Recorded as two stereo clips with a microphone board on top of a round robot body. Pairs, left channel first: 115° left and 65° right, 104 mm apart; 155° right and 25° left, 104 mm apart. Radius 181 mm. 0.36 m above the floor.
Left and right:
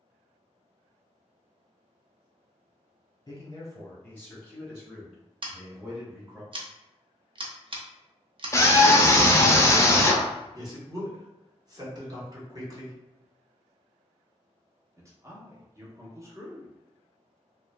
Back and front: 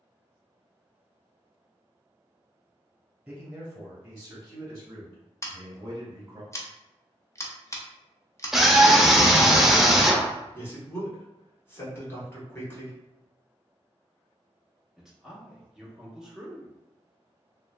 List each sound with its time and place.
3.3 s a man speaking: 100° left, 1.4 m; by 6.4 s 25° right, 1.7 m
5.4 s scissors: 100° right, 0.6 m
8.5 s a scream: 105° left, 0.8 m
10.6 s a man speaking: 100° right, 1.4 m
15.0 s a man speaking: 55° right, 1.1 m